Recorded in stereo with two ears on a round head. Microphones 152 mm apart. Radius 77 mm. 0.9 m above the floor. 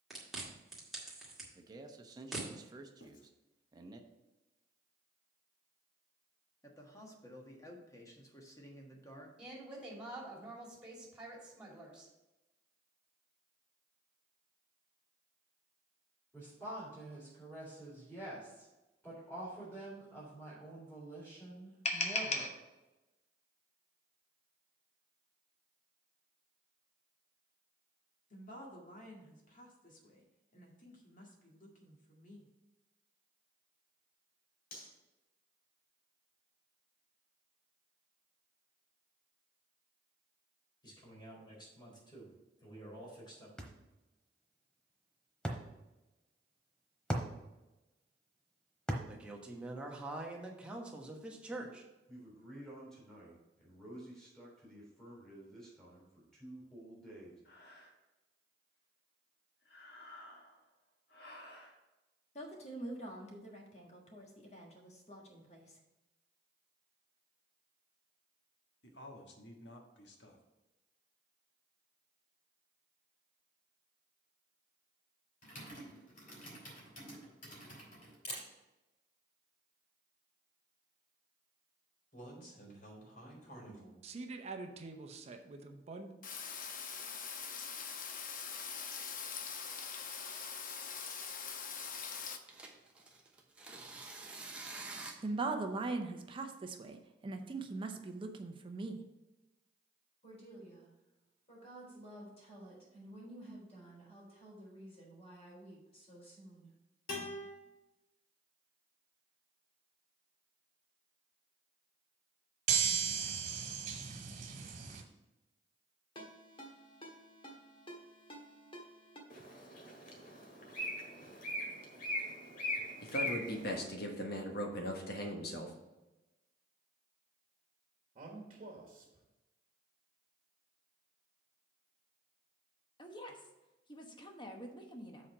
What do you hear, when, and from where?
0.1 s chewing: centre (ahead or behind), 2.0 m
1.6 s a man speaking: 25° right (ahead or behind), 0.9 m
3.0 s writing: 60° left (ahead or behind), 1.6 m
6.6 s a man speaking: 20° left (ahead or behind), 1.5 m
9.4 s a woman speaking: 5° right (ahead or behind), 2.5 m
16.3 s a woman speaking: 10° left (ahead or behind), 4 m
21.9 s tapping: 40° left (ahead or behind), 0.9 m
28.3 s a woman speaking: 50° left (ahead or behind), 1.8 m
34.7 s cutlery clinking: 60° left (ahead or behind), 3.5 m
40.8 s a man speaking: 30° left (ahead or behind), 3.5 m
43.6 s a thud: 5° left (ahead or behind), 0.9 m
49.1 s a man speaking: 5° right (ahead or behind), 1.1 m
52.1 s a man speaking: 5° left (ahead or behind), 3.5 m
57.5 s breathing: 65° left (ahead or behind), 1.8 m
62.4 s a woman speaking: 40° left (ahead or behind), 1.5 m
68.8 s a man speaking: 75° left (ahead or behind), 1.4 m
75.4 s typing on a keyboard: 55° left (ahead or behind), 4 m
78.2 s a camera shutter: 35° left (ahead or behind), 3 m
82.1 s a man speaking: 50° left (ahead or behind), 4 m
84.0 s a man speaking: 40° right (ahead or behind), 0.8 m
86.2 s frying: 55° left (ahead or behind), 0.7 m
92.5 s tearing paper: 5° right (ahead or behind), 0.9 m
95.2 s a woman speaking: 30° right (ahead or behind), 0.7 m
100.2 s a woman speaking: 35° left (ahead or behind), 4.5 m
107.1 s a guitar: 60° left (ahead or behind), 3 m
112.7 s a chime: 45° right (ahead or behind), 1.4 m
116.2 s a ringtone: 30° left (ahead or behind), 1.4 m
119.3 s a bird: 50° left (ahead or behind), 1.5 m
123.0 s a man speaking: 60° left (ahead or behind), 1.4 m
128.2 s a man speaking: 40° right (ahead or behind), 1.4 m
133.0 s a woman speaking: 30° left (ahead or behind), 1.0 m